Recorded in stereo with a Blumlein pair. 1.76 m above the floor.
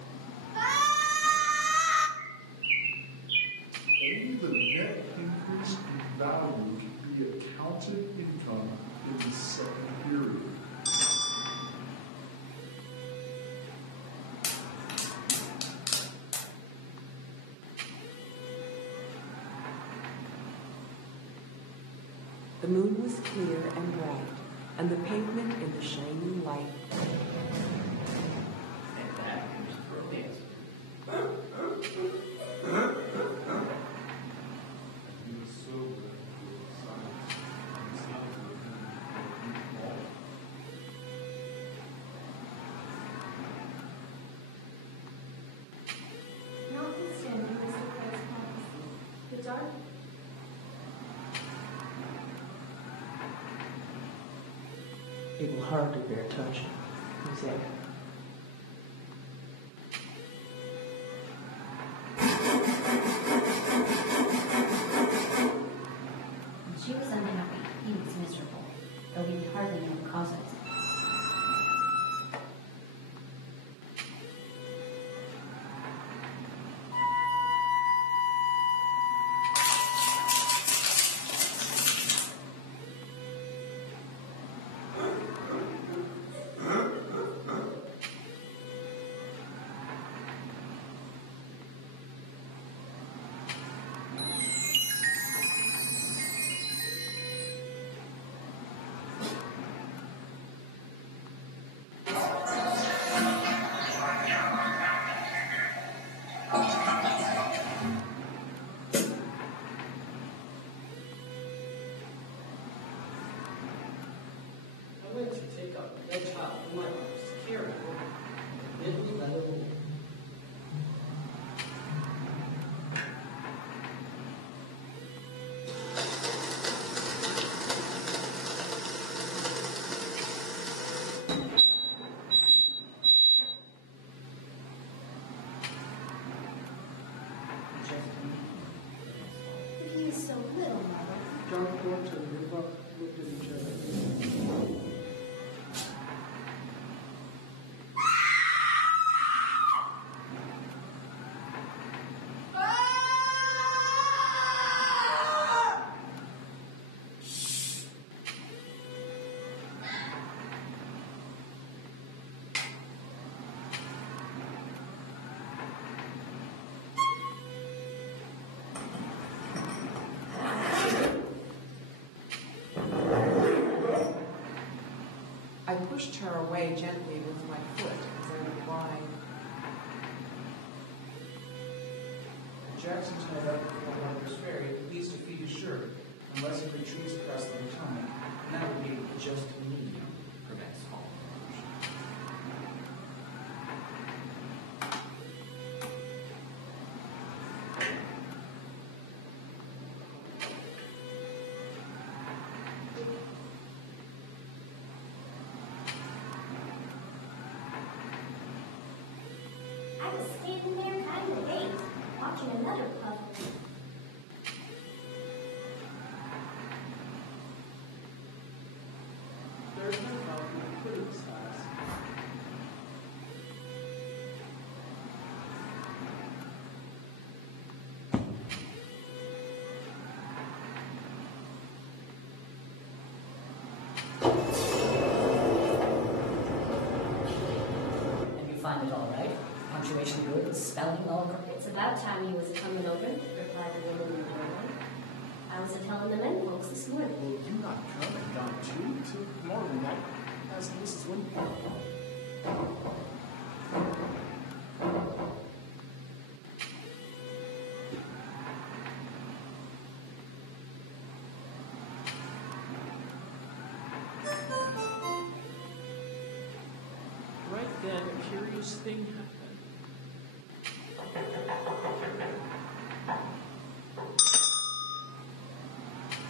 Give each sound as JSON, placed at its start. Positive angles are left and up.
{"t": 0.6, "sound": "a shout", "azimuth_deg": -55, "distance_m": 0.9}
{"t": 2.2, "sound": "a bird", "azimuth_deg": -55, "distance_m": 0.7}
{"t": 4.0, "sound": "a man speaking", "azimuth_deg": -70, "distance_m": 0.7}
{"t": 10.8, "sound": "a bell", "azimuth_deg": -5, "distance_m": 0.7}
{"t": 14.4, "sound": "a pop", "azimuth_deg": 25, "distance_m": 1.1}
{"t": 22.6, "sound": "a woman speaking", "azimuth_deg": -25, "distance_m": 0.6}
{"t": 26.9, "sound": "an explosion", "azimuth_deg": -65, "distance_m": 0.6}
{"t": 28.9, "sound": "a man speaking", "azimuth_deg": -65, "distance_m": 0.9}
{"t": 31.1, "sound": "laughter", "azimuth_deg": -60, "distance_m": 1.7}
{"t": 35.0, "sound": "a man speaking", "azimuth_deg": -40, "distance_m": 1.2}
{"t": 46.7, "sound": "a woman speaking", "azimuth_deg": -35, "distance_m": 1.8}
{"t": 55.4, "sound": "a woman speaking", "azimuth_deg": -25, "distance_m": 0.6}
{"t": 62.2, "sound": "sawing", "azimuth_deg": -50, "distance_m": 2.0}
{"t": 66.7, "sound": "a woman speaking", "azimuth_deg": -40, "distance_m": 2.0}
{"t": 70.7, "sound": "a violin", "azimuth_deg": -30, "distance_m": 1.1}
{"t": 72.3, "sound": "chopping", "azimuth_deg": 45, "distance_m": 0.6}
{"t": 76.9, "sound": "a flute", "azimuth_deg": 45, "distance_m": 0.8}
{"t": 79.5, "sound": "crumpling", "azimuth_deg": 65, "distance_m": 0.9}
{"t": 84.9, "sound": "laughter", "azimuth_deg": -70, "distance_m": 1.8}
{"t": 94.2, "sound": "a chime", "azimuth_deg": -55, "distance_m": 0.5}
{"t": 99.2, "sound": "a snare drum", "azimuth_deg": -40, "distance_m": 2.0}
{"t": 102.1, "sound": "a toilet flushing", "azimuth_deg": -40, "distance_m": 1.6}
{"t": 108.9, "sound": "a snare drum", "azimuth_deg": 15, "distance_m": 1.0}
{"t": 115.0, "sound": "a man speaking", "azimuth_deg": -45, "distance_m": 1.9}
{"t": 118.6, "sound": "a phone buzzing", "azimuth_deg": 70, "distance_m": 1.6}
{"t": 122.9, "sound": "a clunk", "azimuth_deg": -70, "distance_m": 0.6}
{"t": 125.7, "sound": "a blender", "azimuth_deg": -15, "distance_m": 0.6}
{"t": 131.3, "sound": "a fire alarm", "azimuth_deg": -55, "distance_m": 1.1}
{"t": 137.7, "sound": "a man speaking", "azimuth_deg": -65, "distance_m": 1.9}
{"t": 139.8, "sound": "a woman speaking", "azimuth_deg": 70, "distance_m": 0.5}
{"t": 141.5, "sound": "a woman speaking", "azimuth_deg": 30, "distance_m": 0.8}
{"t": 143.2, "sound": "tape being pulled", "azimuth_deg": -35, "distance_m": 0.9}
{"t": 148.0, "sound": "a scream", "azimuth_deg": -65, "distance_m": 1.3}
{"t": 152.5, "sound": "a shout", "azimuth_deg": -65, "distance_m": 1.9}
{"t": 157.2, "sound": "a hiss", "azimuth_deg": 45, "distance_m": 1.0}
{"t": 159.8, "sound": "a bird", "azimuth_deg": -65, "distance_m": 1.8}
{"t": 162.6, "sound": "a snare drum", "azimuth_deg": -25, "distance_m": 1.3}
{"t": 167.0, "sound": "a violin", "azimuth_deg": -10, "distance_m": 1.0}
{"t": 168.8, "sound": "a zipper", "azimuth_deg": -5, "distance_m": 1.2}
{"t": 175.7, "sound": "a woman speaking", "azimuth_deg": -40, "distance_m": 0.8}
{"t": 182.7, "sound": "a woman speaking", "azimuth_deg": -40, "distance_m": 1.8}
{"t": 189.1, "sound": "a man speaking", "azimuth_deg": -50, "distance_m": 0.9}
{"t": 194.8, "sound": "a cupboard door", "azimuth_deg": 45, "distance_m": 0.6}
{"t": 197.8, "sound": "a clunk", "azimuth_deg": -55, "distance_m": 1.6}
{"t": 203.0, "sound": "a cowbell", "azimuth_deg": -60, "distance_m": 1.3}
{"t": 210.0, "sound": "a woman speaking", "azimuth_deg": -70, "distance_m": 1.6}
{"t": 213.3, "sound": "a camera shutter", "azimuth_deg": -35, "distance_m": 0.6}
{"t": 219.8, "sound": "a woman speaking", "azimuth_deg": 45, "distance_m": 0.9}
{"t": 221.8, "sound": "a whoosh", "azimuth_deg": -40, "distance_m": 2.5}
{"t": 228.1, "sound": "an explosion", "azimuth_deg": 5, "distance_m": 0.6}
{"t": 234.2, "sound": "a sliding door", "azimuth_deg": 0, "distance_m": 1.0}
{"t": 238.4, "sound": "a man speaking", "azimuth_deg": 5, "distance_m": 1.1}
{"t": 241.5, "sound": "a woman speaking", "azimuth_deg": -65, "distance_m": 1.5}
{"t": 247.2, "sound": "a man speaking", "azimuth_deg": 40, "distance_m": 0.7}
{"t": 251.3, "sound": "knocking", "azimuth_deg": -65, "distance_m": 1.2}
{"t": 257.9, "sound": "a whoosh", "azimuth_deg": -40, "distance_m": 0.5}
{"t": 264.2, "sound": "a ringtone", "azimuth_deg": -45, "distance_m": 2.0}
{"t": 267.4, "sound": "a woman speaking", "azimuth_deg": -35, "distance_m": 0.6}
{"t": 271.0, "sound": "knocking", "azimuth_deg": -40, "distance_m": 1.8}
{"t": 274.2, "sound": "a bell", "azimuth_deg": 35, "distance_m": 0.5}